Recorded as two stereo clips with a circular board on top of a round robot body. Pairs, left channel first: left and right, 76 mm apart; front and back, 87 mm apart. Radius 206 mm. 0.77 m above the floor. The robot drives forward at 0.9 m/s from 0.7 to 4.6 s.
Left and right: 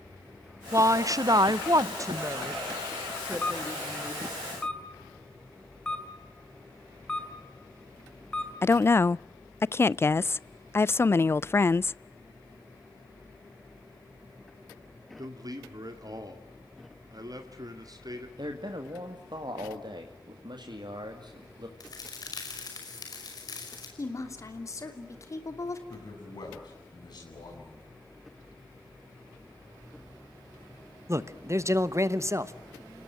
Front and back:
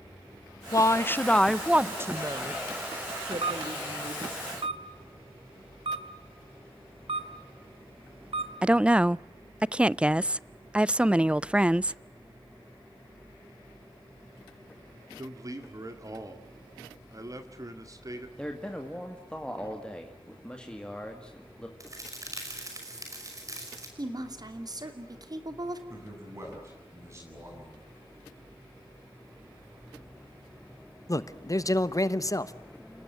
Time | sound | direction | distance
0.7 | a woman speaking | 40° right | 1.2 m
3.4 | a camera shutter | 160° left | 1.2 m
8.6 | a woman speaking | 115° left | 0.5 m
15.2 | a man speaking | 130° right | 1.9 m
18.4 | a man speaking | 80° right | 2.5 m
21.8 | a crack | 130° left | 5.5 m
24.0 | a woman speaking | 140° left | 3 m
25.9 | a man speaking | 125° left | 8.5 m
31.1 | a man speaking | 45° right | 1.3 m